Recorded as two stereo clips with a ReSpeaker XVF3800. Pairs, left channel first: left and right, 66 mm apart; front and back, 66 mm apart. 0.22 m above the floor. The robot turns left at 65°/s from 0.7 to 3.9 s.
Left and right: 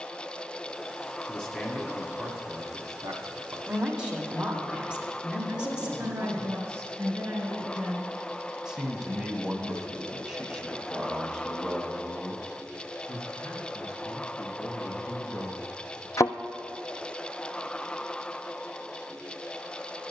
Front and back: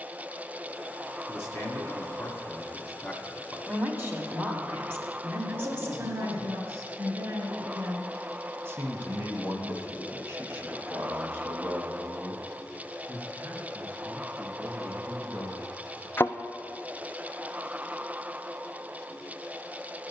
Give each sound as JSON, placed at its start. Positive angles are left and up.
{"t": 1.3, "sound": "a man speaking", "azimuth_deg": 25, "distance_m": 1.7}
{"t": 3.7, "sound": "a woman speaking", "azimuth_deg": -140, "distance_m": 1.9}
{"t": 5.5, "sound": "a woman speaking", "azimuth_deg": -145, "distance_m": 3.5}
{"t": 8.7, "sound": "a man speaking", "azimuth_deg": -165, "distance_m": 1.2}
{"t": 13.1, "sound": "a man speaking", "azimuth_deg": 130, "distance_m": 2.5}
{"t": 16.2, "sound": "a thud", "azimuth_deg": 55, "distance_m": 0.5}